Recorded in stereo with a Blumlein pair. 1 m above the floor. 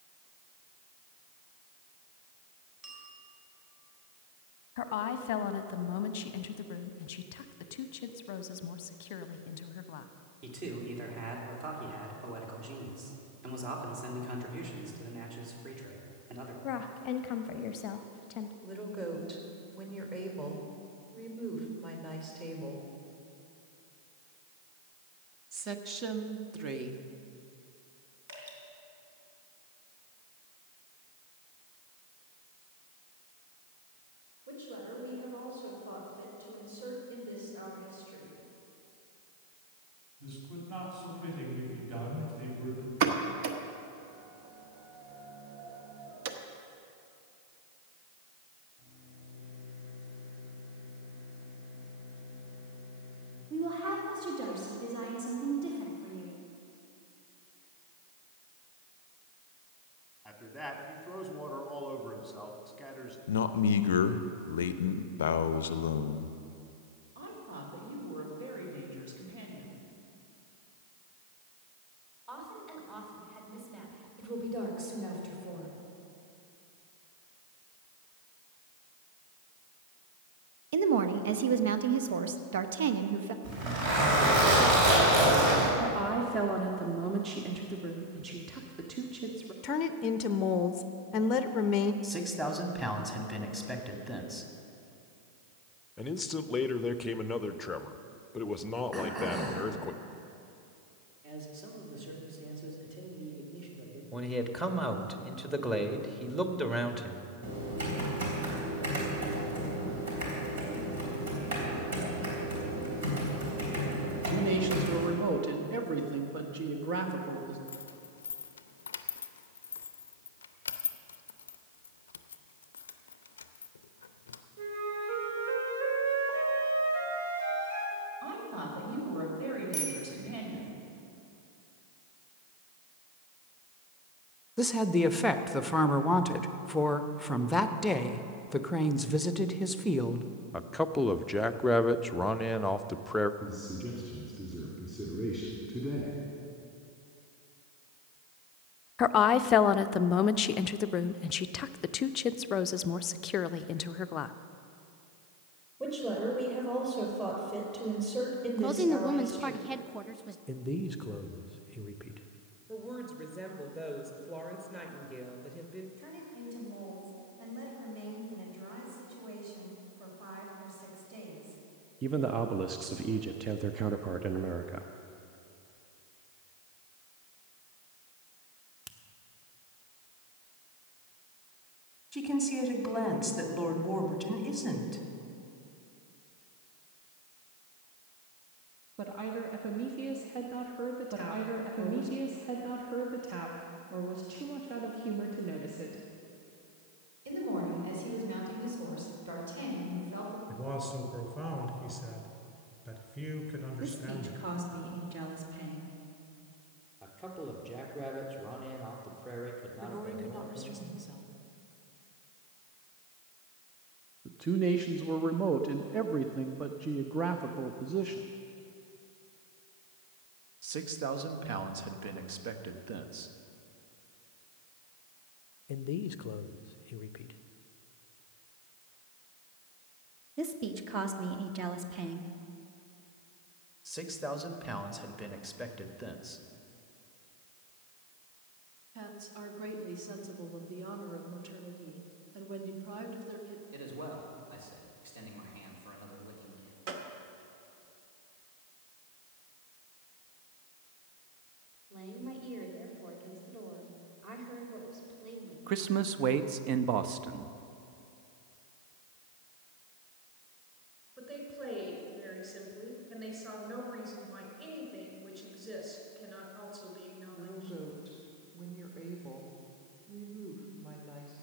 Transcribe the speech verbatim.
Her eye fell on it the moment she entered the room, and she tucked the two chintz roses more securely into her glove. He too either had or thought he had poetical genius, and was often sending contributions to the Natchez Free Trade and other... Rock and comfort yourself, Ten. Little goat, when you're able, remove my nice table. Section three. Which letter we have also thought fit to insert in this our history. This could not so fittingly be done if they were to... We will have Master Darcy design something different for you. After that, he throws water all over himself, scatters... Not meager, latent boughs alone. I thought that you were a very dangerous companion. Often and often had Miss Mapp... It will be dark soon after four. In the morning, as he was mounting his horse, D'Artagnan, who fell... Her eye fell on it the moment she entered the room, and she tucked the two chintz... Turn it into molds, and let it remain... Six thousand pounds had been expected thence. An instant later there came another tremor, but it was not like that of an earthquake. As some of the circumstances attending the ignition of it... When he had come out into the glade, he looked around him. Two nations were remote in everything but geographical. This had the effect the farmer wanted, for from that day the cranes visited his field. A couple of jackrabbits run in off the prairie. Suggestions deserve consideration today. Her eye fell on it the moment she entered the room, and she tucked the two chintz roses more securely into her glove. Which letter we have also thought fit to insert in this... Closing the woman's party headquarters was... In these clothes, he repeated. Her words resemble those of Florence Nightingale that have been... Turn it into molds and let it remain in a dry situation for five or six days. Even the obelisks of Egypt have their counterpart in America. She can see at a glance that Lord Warburton isn't. But either Epimetheus had not heard the tap, either Epimetheus had not heard the tap, or was too much out of humor to notice it. In the morning, as he was mounting his horse, D'Artagnan, who felt... It was so profound, he said, that few could understand it. This speech caused me a jealous pain. A couple of jackrabbits run in off the prairie could not have been could not restrain himself. The two nations were remote in everything but geographical position. Six thousand pounds had been expected thence. In these clothes, he repeated. This speech caused me a jealous pang. Six thousand pounds had been expected thence. Cats are greatly sensible of the honor of maternity, and when deprived of their kit... It is well, I said, extending my hand for another licking kit. Laying my ear, therefore, against the door, I heard what was plainly... Christmas waits in Boston. But they played, very simply, and they saw no reason why anything which exists cannot also be acknowledged. Little goat, when you're able, remove my nice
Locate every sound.
2.8 s a bell: 25° right, 4 m
4.8 s a woman speaking: 50° left, 0.7 m
10.4 s a man speaking: 40° right, 3 m
16.6 s a woman speaking: 35° left, 0.8 m
18.6 s a woman speaking: 30° right, 3.5 m
25.5 s a woman speaking: 30° right, 1.1 m
28.3 s dripping: 65° right, 3 m
34.5 s a woman speaking: 65° right, 4 m
40.2 s a man speaking: 45° right, 5 m
43.0 s a pop: 50° right, 1.1 m
48.8 s a microwave: 45° right, 5 m
53.5 s a woman speaking: 50° right, 2.5 m
60.2 s a man speaking: 5° right, 2.5 m
63.3 s a man speaking: 60° left, 0.5 m
67.2 s a woman speaking: 65° right, 3 m
72.3 s a woman speaking: 20° right, 4 m
74.2 s a woman speaking: 35° right, 4 m
80.7 s a woman speaking: 60° right, 0.9 m
83.4 s a zipper: 50° right, 5.5 m
85.8 s a woman speaking: 25° right, 1.3 m
89.6 s a woman speaking: 30° left, 0.6 m
92.0 s a man speaking: 5° right, 2 m
96.0 s a man speaking: 15° left, 0.8 m
98.9 s throat clearing: 15° right, 4.5 m
101.2 s a man speaking: 45° right, 3 m
104.1 s a man speaking: 10° right, 1.4 m
107.4 s typing on a keyboard: 65° right, 3.5 m
114.1 s a man speaking: 55° right, 1.7 m
117.7 s keys jangling: 65° left, 0.5 m
124.6 s a flute: 65° right, 2 m
128.2 s a woman speaking: 50° right, 4.5 m
129.7 s a bicycle bell: 25° right, 5.5 m
134.6 s a woman speaking: 5° left, 0.9 m
140.5 s a man speaking: 5° left, 0.6 m
143.4 s a man speaking: 5° right, 2.5 m
149.0 s a woman speaking: 30° left, 0.5 m
155.8 s a woman speaking: 10° right, 5 m
158.6 s a woman speaking: 10° right, 0.6 m
160.5 s a man speaking: 5° left, 0.9 m
162.7 s a woman speaking: 5° right, 3 m
166.0 s a woman speaking: 45° right, 4 m
172.0 s a man speaking: 25° right, 0.6 m
178.9 s a finger snap: 10° right, 0.9 m
182.1 s a woman speaking: 10° right, 2 m
189.0 s a woman speaking: 40° right, 1.2 m
191.1 s a woman speaking: 40° right, 1.3 m
197.2 s a woman speaking: 65° right, 4 m
200.5 s a man speaking: 5° right, 3 m
203.8 s a woman speaking: 55° right, 2.5 m
207.0 s a man speaking: 5° right, 3.5 m
209.8 s a woman speaking: 10° right, 2.5 m
214.2 s a man speaking: 20° right, 0.7 m
220.6 s a man speaking: 55° right, 1.1 m
225.7 s a man speaking: 50° left, 0.5 m
230.4 s a woman speaking: 30° right, 1.2 m
233.8 s a man speaking: 5° right, 1.5 m
238.9 s a woman speaking: 45° right, 2.0 m
243.7 s a man speaking: 60° right, 2.5 m
246.9 s a gunshot: 45° right, 1.2 m
251.9 s a woman speaking: 35° right, 3.5 m
255.7 s a man speaking: 45° right, 0.7 m
261.2 s a woman speaking: 15° right, 5 m
267.3 s a woman speaking: 20° right, 1.7 m